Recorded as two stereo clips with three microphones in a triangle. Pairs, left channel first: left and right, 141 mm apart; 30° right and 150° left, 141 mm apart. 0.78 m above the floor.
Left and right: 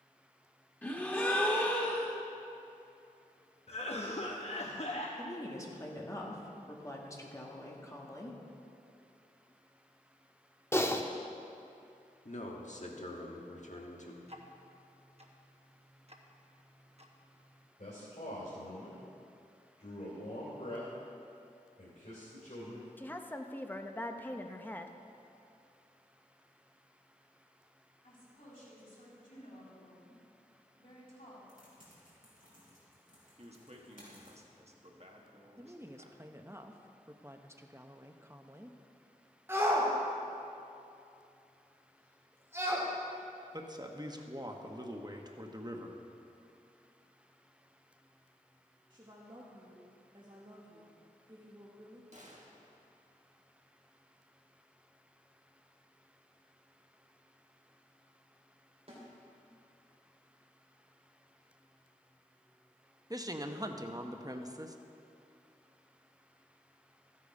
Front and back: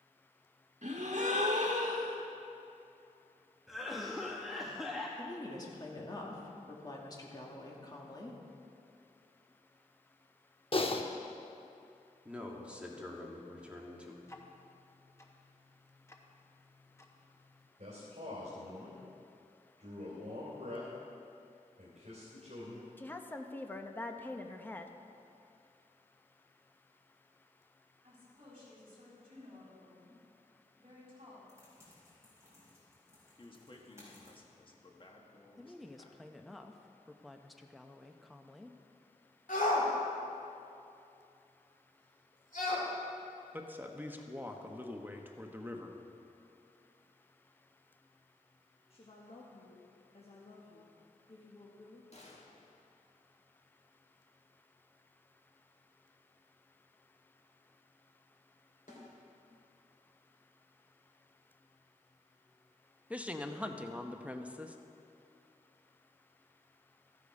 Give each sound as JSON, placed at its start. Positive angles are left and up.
{"t": 0.8, "sound": "a gasp", "azimuth_deg": 165, "distance_m": 1.3}
{"t": 3.7, "sound": "a cough", "azimuth_deg": 65, "distance_m": 0.7}
{"t": 5.2, "sound": "a woman speaking", "azimuth_deg": 25, "distance_m": 1.6}
{"t": 10.7, "sound": "typing on a keyboard", "azimuth_deg": 20, "distance_m": 0.7}
{"t": 12.2, "sound": "a man speaking", "azimuth_deg": 70, "distance_m": 1.5}
{"t": 14.2, "sound": "ticking", "azimuth_deg": -95, "distance_m": 0.9}
{"t": 17.8, "sound": "a man speaking", "azimuth_deg": 115, "distance_m": 3.0}
{"t": 23.0, "sound": "a woman speaking", "azimuth_deg": 30, "distance_m": 0.6}
{"t": 28.0, "sound": "a woman speaking", "azimuth_deg": 105, "distance_m": 4.0}
{"t": 31.5, "sound": "typing on a keyboard", "azimuth_deg": 80, "distance_m": 4.5}
{"t": 33.4, "sound": "a man speaking", "azimuth_deg": -70, "distance_m": 1.4}
{"t": 35.6, "sound": "a woman speaking", "azimuth_deg": -120, "distance_m": 0.6}
{"t": 39.5, "sound": "a shout", "azimuth_deg": -20, "distance_m": 2.5}
{"t": 43.5, "sound": "a man speaking", "azimuth_deg": -140, "distance_m": 0.9}
{"t": 48.9, "sound": "a woman speaking", "azimuth_deg": -45, "distance_m": 1.2}
{"t": 52.1, "sound": "a gunshot", "azimuth_deg": -65, "distance_m": 1.5}
{"t": 58.9, "sound": "a snare drum", "azimuth_deg": -50, "distance_m": 3.0}
{"t": 63.1, "sound": "a woman speaking", "azimuth_deg": -135, "distance_m": 0.7}